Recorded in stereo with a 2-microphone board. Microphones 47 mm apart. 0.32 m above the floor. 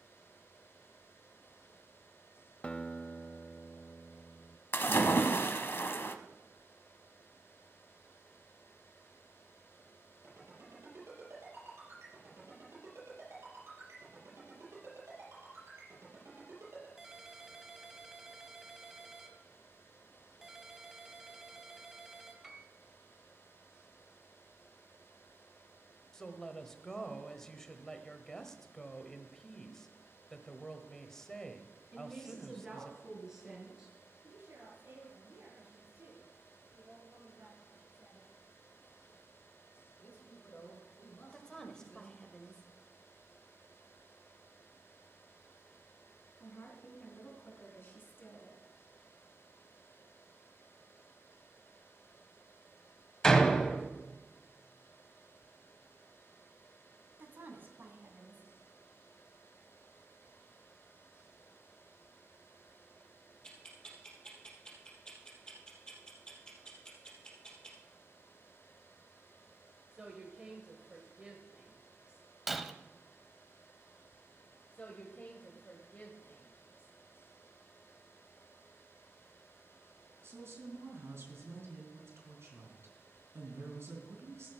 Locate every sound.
2.6 s a guitar: 25° left (ahead or behind), 0.5 m
4.7 s a splash: 60° left (ahead or behind), 0.8 m
10.2 s a ringtone: 75° right (ahead or behind), 6 m
17.0 s a ringtone: 10° right (ahead or behind), 1.5 m
22.4 s a piano: 10° right (ahead or behind), 1.3 m
26.1 s a woman speaking: 10° left (ahead or behind), 1.0 m
31.9 s a woman speaking: 15° right (ahead or behind), 3.5 m
34.2 s a woman speaking: 60° right (ahead or behind), 6.5 m
40.0 s a man speaking: 45° left (ahead or behind), 3.5 m
41.3 s a woman speaking: 15° left (ahead or behind), 1.3 m
46.4 s a woman speaking: 50° left (ahead or behind), 3 m
53.2 s a door slam: 15° left (ahead or behind), 1.2 m
57.2 s a woman speaking: 50° right (ahead or behind), 2 m
63.4 s ticking: 20° left (ahead or behind), 3.5 m
69.9 s a woman speaking: 20° right (ahead or behind), 1.2 m
72.5 s breaking glass: 5° right (ahead or behind), 0.7 m
74.7 s a woman speaking: 35° left (ahead or behind), 1.1 m
80.2 s a woman speaking: 65° right (ahead or behind), 4.5 m